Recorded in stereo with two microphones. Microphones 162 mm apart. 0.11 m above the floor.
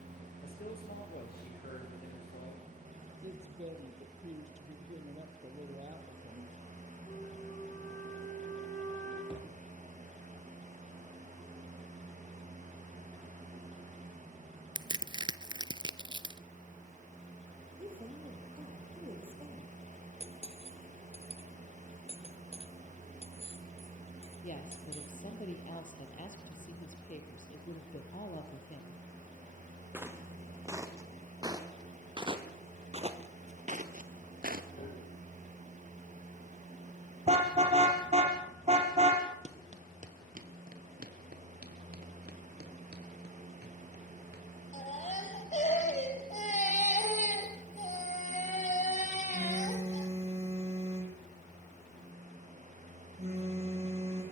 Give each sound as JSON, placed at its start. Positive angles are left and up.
{"t": 0.4, "sound": "a man speaking", "side_deg": 70, "distance_m": 7.5}
{"t": 3.2, "sound": "a woman speaking", "side_deg": -45, "distance_m": 3.5}
{"t": 7.1, "sound": "a flute", "side_deg": 25, "distance_m": 7.5}
{"t": 9.3, "sound": "a thud", "side_deg": 35, "distance_m": 9.5}
{"t": 14.8, "sound": "a crack", "side_deg": -30, "distance_m": 0.6}
{"t": 17.8, "sound": "a woman speaking", "side_deg": -35, "distance_m": 6.0}
{"t": 20.2, "sound": "cutlery clinking", "side_deg": 40, "distance_m": 1.3}
{"t": 24.4, "sound": "a woman speaking", "side_deg": 50, "distance_m": 3.5}
{"t": 29.9, "sound": "footsteps", "side_deg": -15, "distance_m": 4.0}
{"t": 34.8, "sound": "a piano", "side_deg": 60, "distance_m": 9.5}
{"t": 37.3, "sound": "a car horn", "side_deg": -40, "distance_m": 4.5}
{"t": 39.5, "sound": "running footsteps", "side_deg": -45, "distance_m": 3.5}
{"t": 44.7, "sound": "a baby crying", "side_deg": 50, "distance_m": 3.5}
{"t": 49.3, "sound": "a phone buzzing", "side_deg": -45, "distance_m": 7.0}